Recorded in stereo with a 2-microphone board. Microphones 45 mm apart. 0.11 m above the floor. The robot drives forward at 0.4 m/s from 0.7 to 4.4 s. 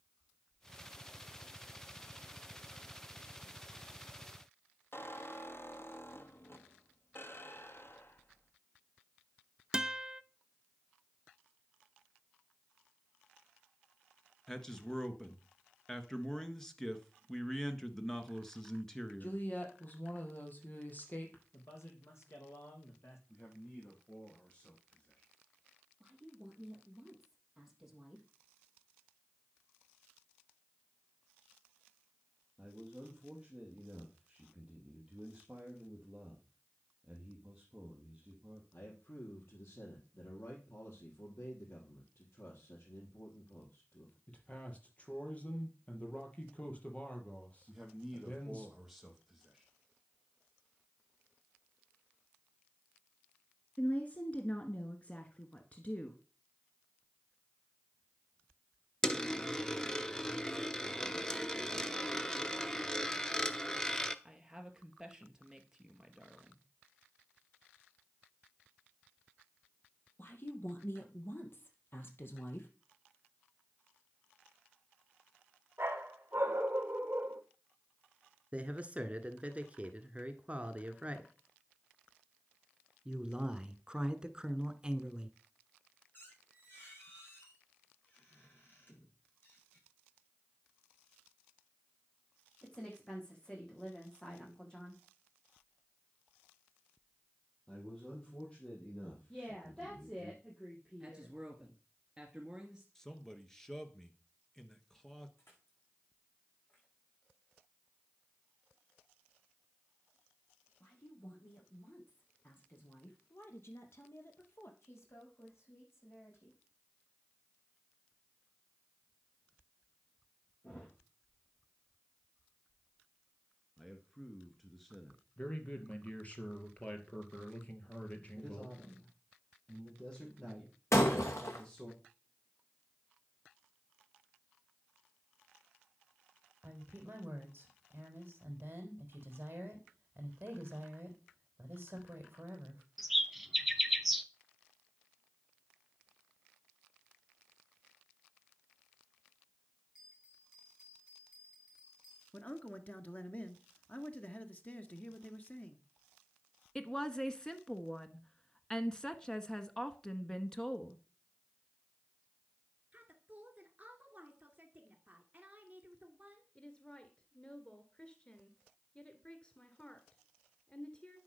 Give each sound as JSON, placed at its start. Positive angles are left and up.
{"t": 4.9, "sound": "a squeak", "side_deg": 55, "distance_m": 0.9}
{"t": 9.7, "sound": "a guitar", "side_deg": -15, "distance_m": 0.6}
{"t": 14.5, "sound": "a man speaking", "side_deg": 10, "distance_m": 1.5}
{"t": 19.2, "sound": "a woman speaking", "side_deg": 40, "distance_m": 3.5}
{"t": 21.5, "sound": "a man speaking", "side_deg": 70, "distance_m": 4.5}
{"t": 23.3, "sound": "a man speaking", "side_deg": 25, "distance_m": 7.0}
{"t": 26.0, "sound": "a woman speaking", "side_deg": -5, "distance_m": 5.5}
{"t": 32.6, "sound": "a man speaking", "side_deg": -15, "distance_m": 3.0}
{"t": 38.7, "sound": "a man speaking", "side_deg": 65, "distance_m": 4.0}
{"t": 44.3, "sound": "a man speaking", "side_deg": 30, "distance_m": 3.0}
{"t": 47.7, "sound": "a man speaking", "side_deg": -5, "distance_m": 4.0}
{"t": 53.8, "sound": "a woman speaking", "side_deg": 30, "distance_m": 1.6}
{"t": 59.0, "sound": "a dropped coin", "side_deg": 15, "distance_m": 0.8}
{"t": 64.2, "sound": "a woman speaking", "side_deg": -10, "distance_m": 2.0}
{"t": 70.2, "sound": "a woman speaking", "side_deg": 50, "distance_m": 3.0}
{"t": 75.8, "sound": "a dog barking", "side_deg": -50, "distance_m": 2.5}
{"t": 78.5, "sound": "a man speaking", "side_deg": -25, "distance_m": 1.2}
{"t": 83.0, "sound": "a man speaking", "side_deg": -15, "distance_m": 1.1}
{"t": 86.1, "sound": "a squeak", "side_deg": 45, "distance_m": 8.0}
{"t": 92.6, "sound": "a woman speaking", "side_deg": 20, "distance_m": 6.5}
{"t": 97.7, "sound": "a man speaking", "side_deg": 20, "distance_m": 5.0}
{"t": 99.3, "sound": "a woman speaking", "side_deg": 10, "distance_m": 4.0}
{"t": 101.0, "sound": "a man speaking", "side_deg": -15, "distance_m": 2.0}
{"t": 103.0, "sound": "a man speaking", "side_deg": 10, "distance_m": 1.7}
{"t": 105.4, "sound": "crushing", "side_deg": 60, "distance_m": 7.5}
{"t": 110.8, "sound": "a woman speaking", "side_deg": 50, "distance_m": 7.0}
{"t": 113.3, "sound": "a woman speaking", "side_deg": 60, "distance_m": 2.5}
{"t": 114.8, "sound": "a woman speaking", "side_deg": 65, "distance_m": 6.5}
{"t": 120.6, "sound": "a thud", "side_deg": 30, "distance_m": 8.0}
{"t": 123.8, "sound": "a man speaking", "side_deg": 5, "distance_m": 1.8}
{"t": 125.4, "sound": "a man speaking", "side_deg": 30, "distance_m": 2.5}
{"t": 128.4, "sound": "a man speaking", "side_deg": 20, "distance_m": 5.5}
{"t": 130.9, "sound": "breaking glass", "side_deg": 85, "distance_m": 2.0}
{"t": 136.6, "sound": "a woman speaking", "side_deg": -45, "distance_m": 4.0}
{"t": 143.0, "sound": "a bird", "side_deg": 0, "distance_m": 0.8}
{"t": 149.9, "sound": "a bell", "side_deg": -10, "distance_m": 3.5}
{"t": 152.3, "sound": "a man speaking", "side_deg": 35, "distance_m": 1.4}
{"t": 156.8, "sound": "a woman speaking", "side_deg": 15, "distance_m": 1.2}
{"t": 162.9, "sound": "a woman speaking", "side_deg": -30, "distance_m": 1.9}
{"t": 166.6, "sound": "a woman speaking", "side_deg": 25, "distance_m": 1.5}